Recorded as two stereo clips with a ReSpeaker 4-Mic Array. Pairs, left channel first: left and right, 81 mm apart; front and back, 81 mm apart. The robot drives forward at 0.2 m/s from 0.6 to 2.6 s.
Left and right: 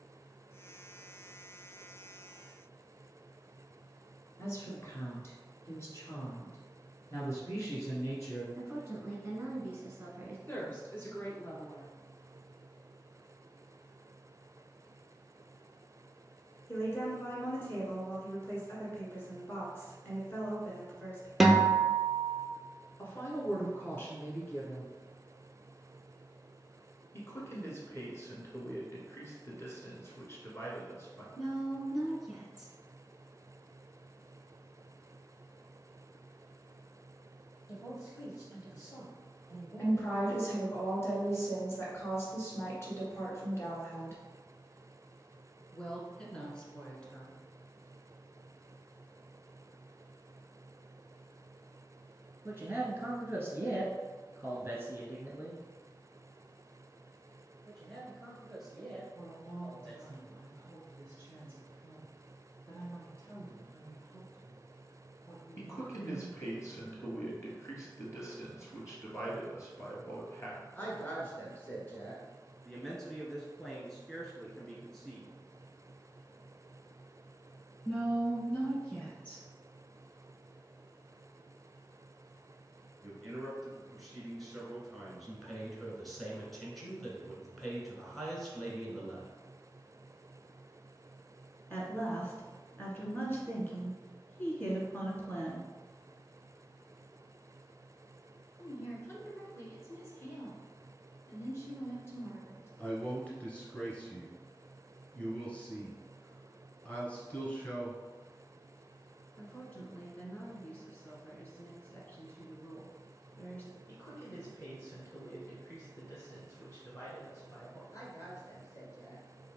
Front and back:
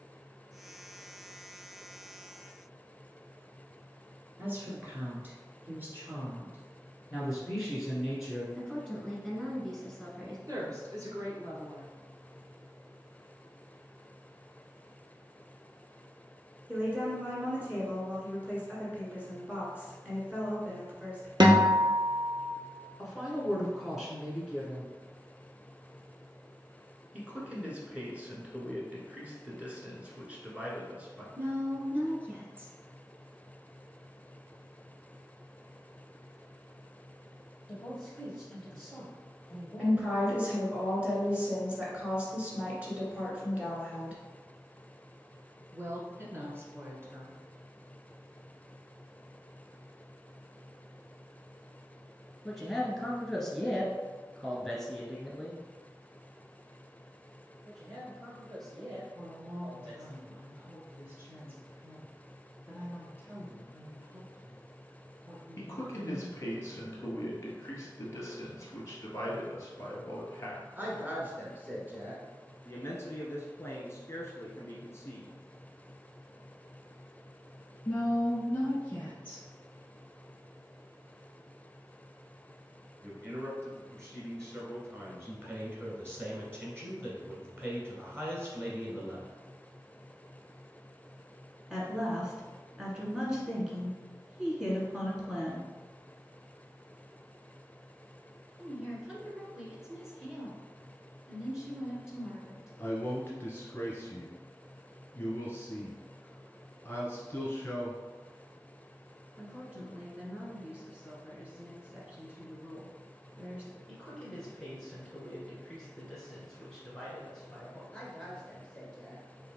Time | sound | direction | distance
4.4 | a woman speaking | 130° left | 1.4 m
7.1 | a man speaking | 100° left | 1.7 m
8.6 | a woman speaking | 125° right | 1.2 m
10.5 | a woman speaking | 150° left | 1.7 m
16.7 | a woman speaking | 125° left | 1.6 m
21.4 | a guitar | 175° right | 0.6 m
23.0 | a woman speaking | 100° left | 1.6 m
27.1 | a man speaking | 115° left | 1.4 m
31.4 | a woman speaking | 165° right | 1.2 m
37.7 | a woman speaking | 80° left | 1.8 m
39.8 | a woman speaking | 115° left | 1.7 m
45.7 | a woman speaking | 160° left | 1.2 m
52.5 | a man speaking | 100° right | 1.2 m
57.6 | a man speaking | straight behind | 1.9 m
59.1 | a woman speaking | 135° left | 1.3 m
65.6 | a man speaking | 50° left | 1.7 m
70.8 | a woman speaking | 130° left | 1.3 m
72.7 | a man speaking | 15° left | 1.3 m
77.8 | a woman speaking | 30° left | 1.8 m
83.0 | a man speaking | straight behind | 1.7 m
85.3 | a man speaking | straight behind | 1.6 m
91.7 | a woman speaking | 110° left | 1.3 m
98.6 | a woman speaking | 105° left | 1.9 m
102.8 | a man speaking | 35° left | 1.2 m
109.4 | a woman speaking | 125° left | 1.2 m
113.9 | a man speaking | 80° left | 1.2 m
117.9 | a woman speaking | 75° left | 1.9 m